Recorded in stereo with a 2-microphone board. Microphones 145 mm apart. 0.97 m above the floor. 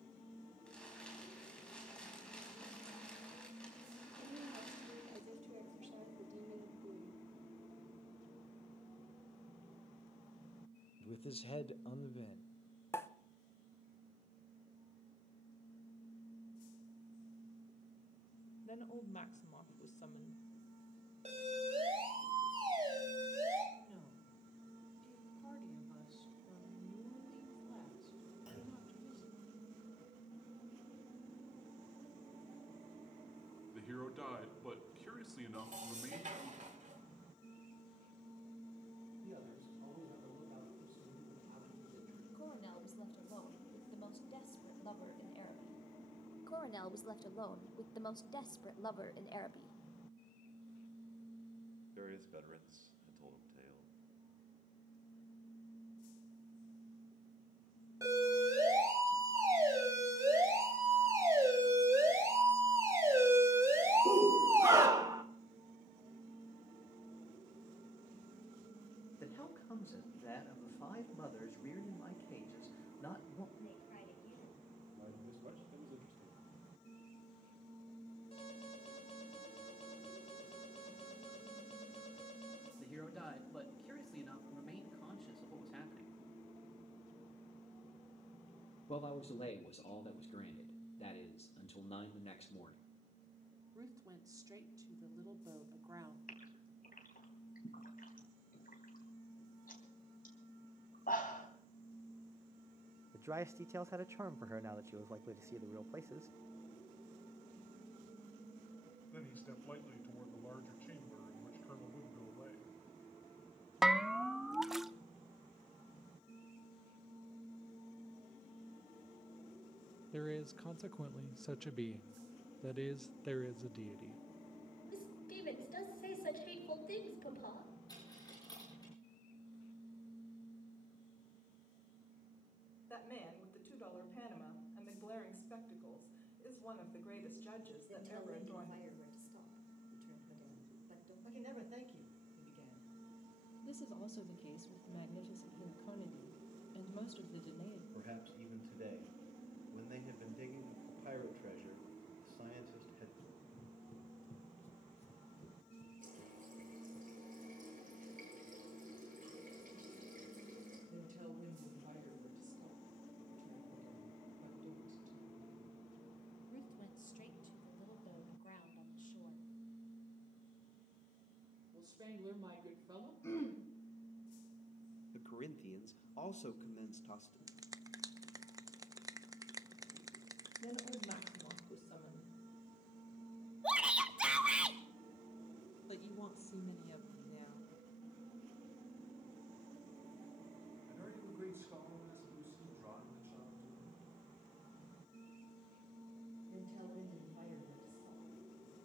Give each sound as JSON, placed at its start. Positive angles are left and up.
{"t": 0.7, "sound": "crumpling", "side_deg": 5, "distance_m": 5.5}
{"t": 4.2, "sound": "a woman speaking", "side_deg": -55, "distance_m": 2.5}
{"t": 11.0, "sound": "a man speaking", "side_deg": 40, "distance_m": 0.6}
{"t": 12.9, "sound": "a pop", "side_deg": 15, "distance_m": 0.9}
{"t": 18.6, "sound": "a woman speaking", "side_deg": 55, "distance_m": 1.0}
{"t": 21.2, "sound": "a siren", "side_deg": -50, "distance_m": 5.0}
{"t": 23.7, "sound": "a woman speaking", "side_deg": 5, "distance_m": 4.0}
{"t": 28.5, "sound": "a clunk", "side_deg": -5, "distance_m": 8.0}
{"t": 33.7, "sound": "a man speaking", "side_deg": 0, "distance_m": 3.0}
{"t": 35.5, "sound": "dishes clattering", "side_deg": -55, "distance_m": 1.7}
{"t": 39.2, "sound": "a man speaking", "side_deg": -80, "distance_m": 6.5}
{"t": 42.3, "sound": "a woman speaking", "side_deg": 40, "distance_m": 2.0}
{"t": 46.5, "sound": "a woman speaking", "side_deg": 30, "distance_m": 0.9}
{"t": 52.0, "sound": "a man speaking", "side_deg": -65, "distance_m": 1.5}
{"t": 58.0, "sound": "a siren", "side_deg": -25, "distance_m": 6.0}
{"t": 64.0, "sound": "a shout", "side_deg": -25, "distance_m": 1.5}
{"t": 69.2, "sound": "a man speaking", "side_deg": 15, "distance_m": 1.6}
{"t": 73.5, "sound": "a woman speaking", "side_deg": 75, "distance_m": 5.5}
{"t": 74.9, "sound": "a man speaking", "side_deg": -75, "distance_m": 2.0}
{"t": 78.3, "sound": "an alarm", "side_deg": 45, "distance_m": 5.5}
{"t": 82.8, "sound": "a man speaking", "side_deg": 0, "distance_m": 1.7}
{"t": 88.9, "sound": "a man speaking", "side_deg": 45, "distance_m": 1.3}
{"t": 93.8, "sound": "a woman speaking", "side_deg": -25, "distance_m": 1.8}
{"t": 96.3, "sound": "a gasp", "side_deg": 85, "distance_m": 3.5}
{"t": 103.1, "sound": "a man speaking", "side_deg": -20, "distance_m": 0.5}
{"t": 109.1, "sound": "a man speaking", "side_deg": 10, "distance_m": 4.0}
{"t": 113.8, "sound": "a bell", "side_deg": 0, "distance_m": 0.7}
{"t": 120.1, "sound": "a man speaking", "side_deg": 5, "distance_m": 0.6}
{"t": 124.9, "sound": "a woman speaking", "side_deg": 85, "distance_m": 7.5}
{"t": 127.9, "sound": "a dropped coin", "side_deg": 25, "distance_m": 8.5}
{"t": 132.9, "sound": "a woman speaking", "side_deg": 15, "distance_m": 5.0}
{"t": 137.9, "sound": "a woman speaking", "side_deg": -75, "distance_m": 4.0}
{"t": 141.2, "sound": "a man speaking", "side_deg": -55, "distance_m": 5.5}
{"t": 143.6, "sound": "a woman speaking", "side_deg": 45, "distance_m": 2.0}
{"t": 147.9, "sound": "a man speaking", "side_deg": -80, "distance_m": 3.5}
{"t": 153.2, "sound": "running footsteps", "side_deg": 50, "distance_m": 1.7}
{"t": 156.0, "sound": "a running tap", "side_deg": -65, "distance_m": 9.5}
{"t": 160.9, "sound": "a woman speaking", "side_deg": -65, "distance_m": 6.0}
{"t": 166.5, "sound": "a woman speaking", "side_deg": 65, "distance_m": 2.0}
{"t": 171.7, "sound": "a woman speaking", "side_deg": -30, "distance_m": 3.0}
{"t": 173.2, "sound": "throat clearing", "side_deg": 20, "distance_m": 5.0}
{"t": 175.1, "sound": "a man speaking", "side_deg": 55, "distance_m": 1.3}
{"t": 177.5, "sound": "a finger snap", "side_deg": -25, "distance_m": 0.6}
{"t": 180.6, "sound": "a woman speaking", "side_deg": 50, "distance_m": 4.0}
{"t": 183.6, "sound": "a shout", "side_deg": -10, "distance_m": 1.3}
{"t": 185.9, "sound": "a woman speaking", "side_deg": 45, "distance_m": 1.3}
{"t": 190.9, "sound": "a man speaking", "side_deg": -15, "distance_m": 7.0}
{"t": 196.5, "sound": "a woman speaking", "side_deg": -75, "distance_m": 5.5}